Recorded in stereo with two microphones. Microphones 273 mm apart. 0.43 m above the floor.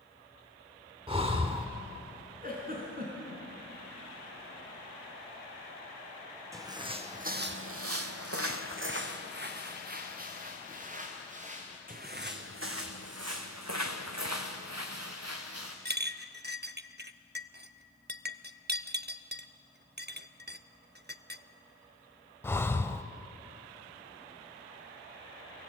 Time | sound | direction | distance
1.1 | breathing | 20° right (ahead or behind) | 1.3 m
2.4 | a giggle | 30° right (ahead or behind) | 5 m
6.5 | footsteps | 10° right (ahead or behind) | 1.5 m
11.9 | footsteps | 30° right (ahead or behind) | 1.5 m
15.8 | a clink | 40° right (ahead or behind) | 0.6 m
22.4 | breathing | 10° left (ahead or behind) | 0.7 m